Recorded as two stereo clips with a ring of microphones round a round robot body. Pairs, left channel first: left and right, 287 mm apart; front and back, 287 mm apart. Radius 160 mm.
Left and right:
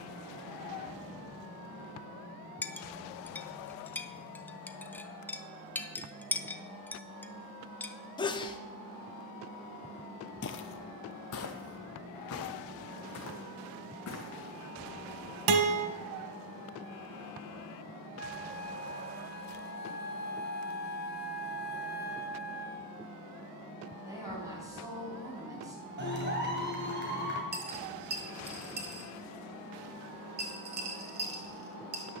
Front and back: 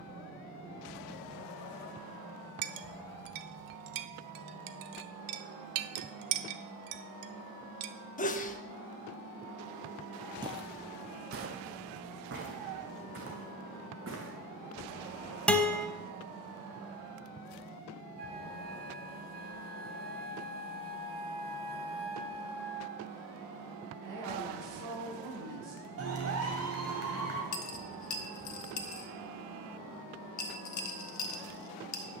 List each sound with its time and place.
2.6 s a clink: 175° left, 0.7 m
8.2 s a sneeze: 30° left, 0.8 m
10.4 s footsteps: 110° left, 0.6 m; by 14.3 s 125° left, 2.5 m
15.5 s a guitar: 85° right, 1.0 m
18.2 s a flute: 130° left, 1.6 m
23.9 s a woman speaking: 170° right, 4.5 m
26.0 s a clap: 145° right, 2.5 m
27.5 s a dropped coin: 30° right, 1.2 m